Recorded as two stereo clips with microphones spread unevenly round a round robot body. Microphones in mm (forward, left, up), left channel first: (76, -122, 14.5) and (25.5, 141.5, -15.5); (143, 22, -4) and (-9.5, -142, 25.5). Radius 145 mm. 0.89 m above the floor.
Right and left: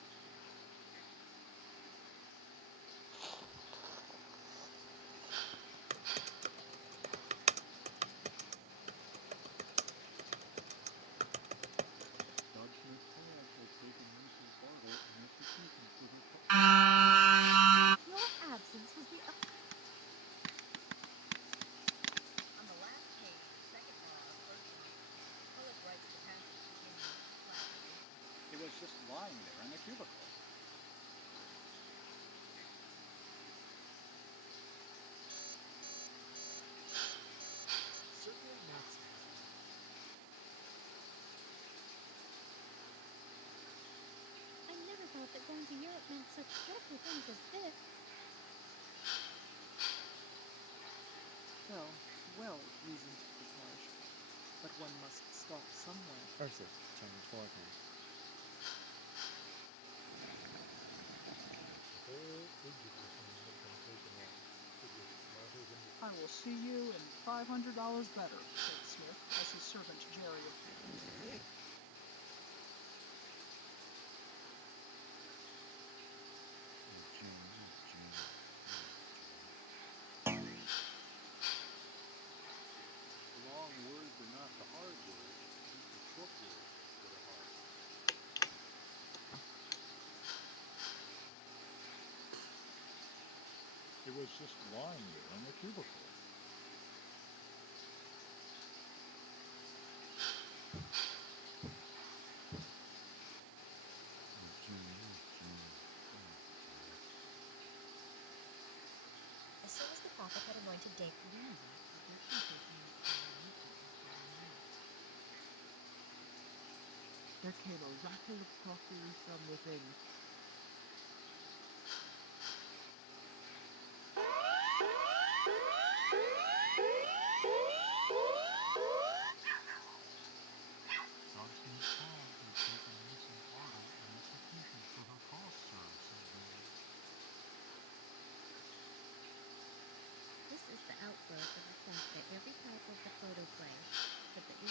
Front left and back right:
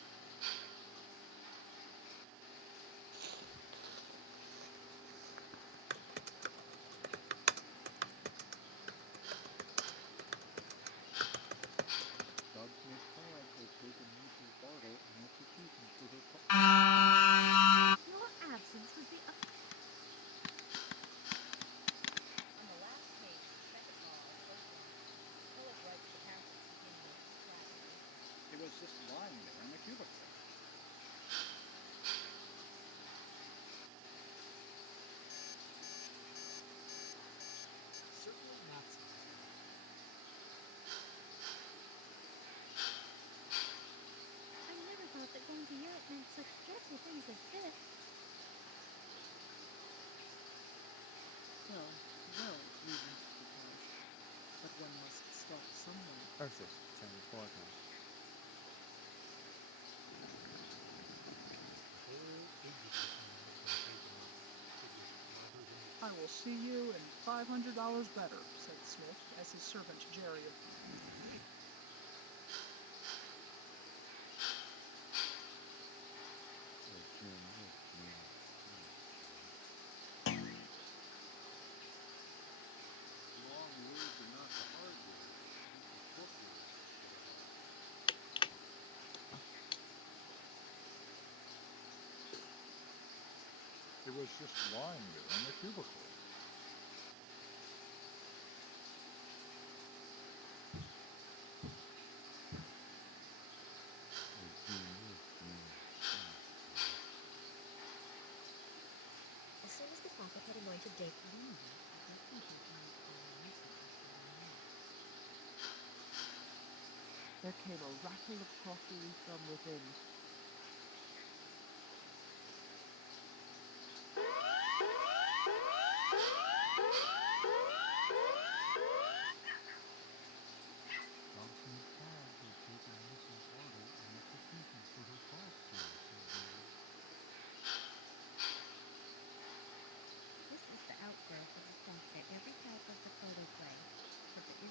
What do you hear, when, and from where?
3.1 s footsteps: 160° right; by 5.8 s 175° left
5.9 s typing on a keyboard: 170° left
12.5 s a man speaking: 135° left
16.5 s a car horn: 70° left
18.1 s a woman speaking: 175° left
19.4 s tapping: 65° left
22.6 s a woman speaking: 160° left
28.5 s a man speaking: 10° left
35.3 s an alarm clock: 30° left
38.1 s a man speaking: 60° left
44.7 s a woman speaking: 165° left
51.7 s a woman speaking: 15° left
56.4 s a man speaking: 100° left
60.1 s boiling: 85° left
61.9 s a man speaking: 155° right
66.0 s a woman speaking: 115° right
70.7 s a zipper: 170° right
76.9 s a man speaking: 130° left
80.3 s a clunk: 20° left
83.3 s a man speaking: 25° left
88.1 s crushing: 20° right
92.3 s cutlery clinking: 110° left
94.0 s a man speaking: 10° right
100.7 s a thud: 175° right
104.3 s a man speaking: 130° left
109.6 s a woman speaking: 100° left
111.2 s a woman speaking: 70° left
117.4 s a woman speaking: 140° left
124.2 s a siren: 90° left; by 129.3 s 25° left
129.4 s an explosion: 110° left
131.3 s a man speaking: 120° left
140.5 s a woman speaking: 60° left